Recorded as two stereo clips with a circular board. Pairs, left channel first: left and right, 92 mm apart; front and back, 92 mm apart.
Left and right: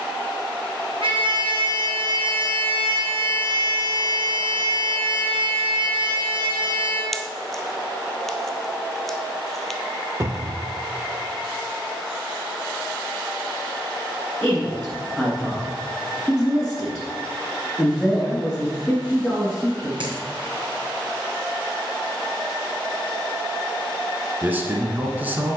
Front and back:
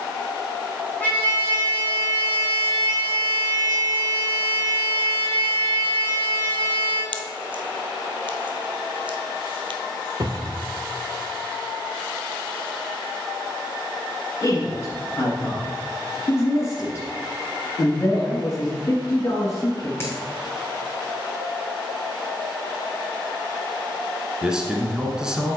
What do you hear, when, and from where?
1.0 s a trumpet: 70° right, 2.5 m
7.1 s a pop: 175° left, 0.8 m
10.2 s a cupboard door: 145° right, 1.0 m
14.4 s a man speaking: 15° left, 1.9 m
20.0 s a dropped coin: 65° right, 3 m
24.4 s a man speaking: 110° right, 1.2 m